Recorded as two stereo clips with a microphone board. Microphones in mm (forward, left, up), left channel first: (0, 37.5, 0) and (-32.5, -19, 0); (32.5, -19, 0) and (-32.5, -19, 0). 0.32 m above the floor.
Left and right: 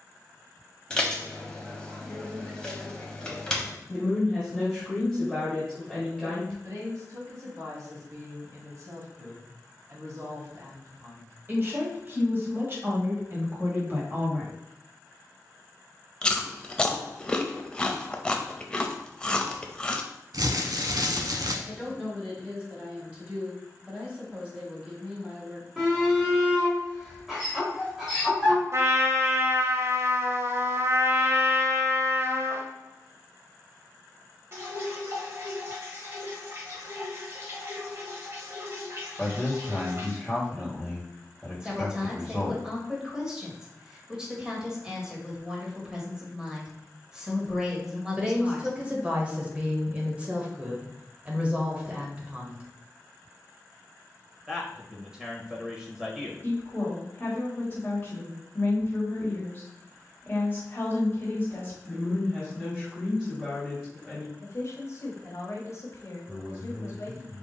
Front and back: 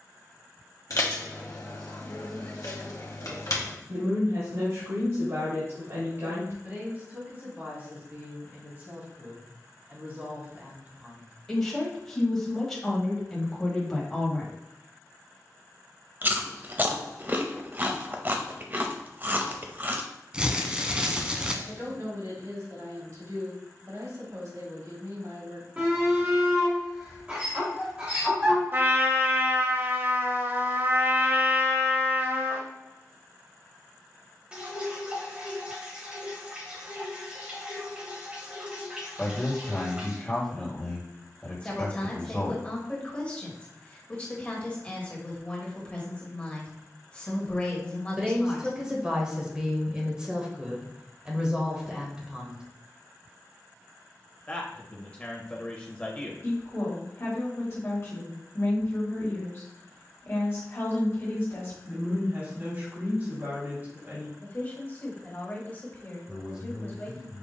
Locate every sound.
0.9 s dishes clattering: 15° right, 1.1 m
3.9 s a woman speaking: 155° left, 1.7 m
6.6 s a woman speaking: 125° right, 2 m
11.5 s a woman speaking: 80° right, 1.5 m
16.2 s chewing: 135° left, 0.5 m
20.3 s crumpling: 105° right, 0.6 m
21.6 s a woman speaking: 175° left, 2.5 m
25.8 s a shout: straight behind, 1.6 m
28.7 s a trumpet: 140° right, 0.5 m
34.5 s dripping: 120° right, 1.3 m
39.2 s a man speaking: 70° right, 1.5 m
41.6 s a woman speaking: 55° right, 1.5 m
48.2 s a woman speaking: 130° right, 1.0 m
54.5 s a man speaking: 50° right, 1.1 m
56.4 s a woman speaking: 30° left, 1.4 m
61.9 s a woman speaking: 165° left, 1.8 m
64.4 s a woman speaking: 50° left, 1.4 m
66.3 s a man speaking: 135° right, 1.4 m